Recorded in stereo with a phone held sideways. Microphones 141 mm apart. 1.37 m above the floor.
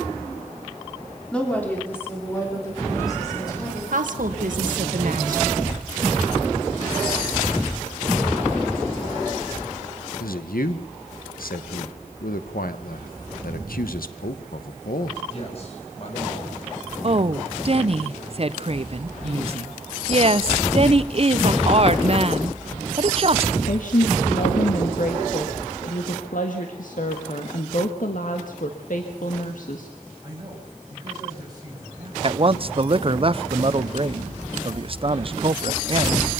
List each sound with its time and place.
1.3 s a woman speaking: 5° left (ahead or behind), 3.5 m; by 3.8 s 25° left (ahead or behind), 6.5 m
3.9 s a woman speaking: 65° right (ahead or behind), 1.6 m
10.2 s a man speaking: 85° left, 1.2 m
15.3 s a man speaking: 45° left (ahead or behind), 6.5 m
17.0 s a woman speaking: 45° right (ahead or behind), 0.7 m
23.7 s a woman speaking: 65° left (ahead or behind), 1.6 m
30.2 s a man speaking: 30° right (ahead or behind), 8 m
32.2 s a man speaking: 40° right (ahead or behind), 0.6 m